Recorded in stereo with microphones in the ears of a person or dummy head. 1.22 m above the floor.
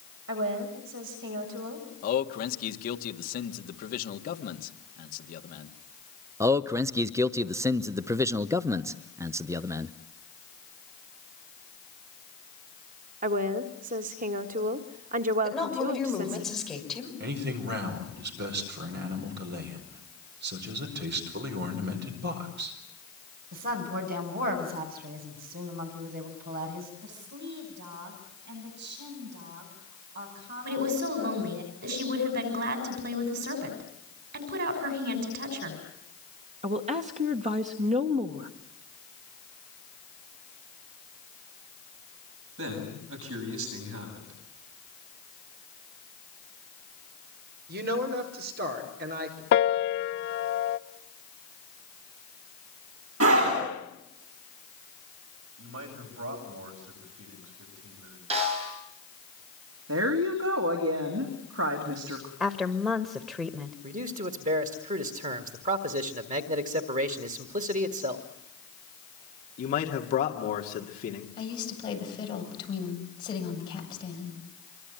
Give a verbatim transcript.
I will, says King O'Toole. Oh, Kerensky is guilty of the sins of the Provisional Government, answered the other man. Oh, Kerensky is guilty of the sins of the Provisional Government, answered the other man. I will, says King O'Toole, and you're welcome. But not one of your movements escaped him. Anything round is best for an animal to lay in, such as a tastefully ornamented box. The sun poured down more of his abstrays, and soon the monkey was able to pull out his... The sleeve dog and the chin dog are common. But it was so lonely that she would have been glad to play with the serpent, and put out her hand to touch her. I will ask your advice no more. Then a curious thing happened. You know enough to start, and I... You might have brought the horse if the feeding's fifteen minutes. There you go again, cried Mister After months of treatment. Reduced to its barest, crudest terms, the proposition of magnetic separation is simplicity itself. You might have brought more, said the phoenix. I used to play the fiddle between them, sitting on the capstan.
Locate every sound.
0.3 s a woman speaking: 80° right, 7 m
2.0 s a man speaking: 55° left (ahead or behind), 2 m
6.4 s a man speaking: 20° right (ahead or behind), 0.5 m
13.2 s a woman speaking: 40° right (ahead or behind), 1.5 m
15.4 s a woman speaking: centre (ahead or behind), 6 m
17.2 s a man speaking: 65° right (ahead or behind), 5 m
23.5 s a woman speaking: 60° right (ahead or behind), 6 m
27.0 s a woman speaking: 70° right (ahead or behind), 9.5 m
30.6 s a woman speaking: 65° right (ahead or behind), 6 m
36.6 s a woman speaking: 35° right (ahead or behind), 0.9 m
42.6 s a man speaking: 90° right, 7.5 m
47.7 s a woman speaking: 65° right (ahead or behind), 4.5 m
49.5 s a piano: 65° left (ahead or behind), 0.8 m
53.2 s a scream: 85° right, 9 m
55.6 s a man speaking: 85° right, 7 m
58.3 s a snare drum: 40° right (ahead or behind), 8 m
59.9 s a woman speaking: 75° right (ahead or behind), 2.5 m
62.4 s a woman speaking: 10° right (ahead or behind), 1.2 m
63.8 s a man speaking: 40° right (ahead or behind), 1.6 m
69.6 s a man speaking: 50° left (ahead or behind), 2 m
71.4 s a woman speaking: 30° left (ahead or behind), 8.5 m